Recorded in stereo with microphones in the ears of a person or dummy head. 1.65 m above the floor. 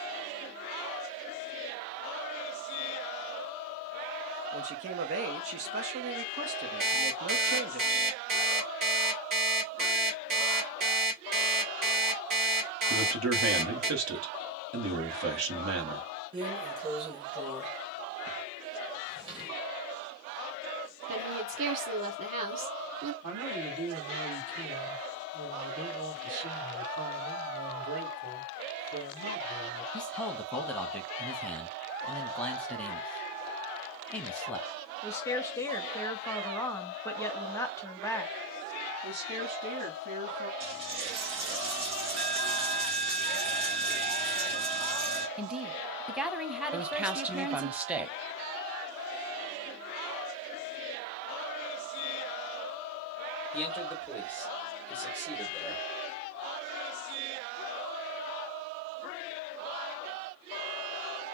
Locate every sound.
4.5 s a man speaking: 40° right (ahead or behind), 0.7 m
6.8 s an alarm clock: 45° right (ahead or behind), 1.7 m
12.9 s a man speaking: 70° right (ahead or behind), 0.9 m
16.3 s a drawer: 35° right (ahead or behind), 1.2 m
21.1 s a woman speaking: 50° right (ahead or behind), 1.5 m
23.2 s a man speaking: 70° right (ahead or behind), 1.8 m
29.9 s a man speaking: centre (ahead or behind), 0.6 m
35.0 s a woman speaking: 15° left (ahead or behind), 0.6 m
39.0 s a woman speaking: 60° right (ahead or behind), 1.7 m
40.6 s a dropped coin: 45° right (ahead or behind), 1.5 m
45.4 s a woman speaking: 10° right (ahead or behind), 0.6 m
46.7 s a woman speaking: 15° right (ahead or behind), 0.6 m
53.5 s a man speaking: 5° left (ahead or behind), 1.2 m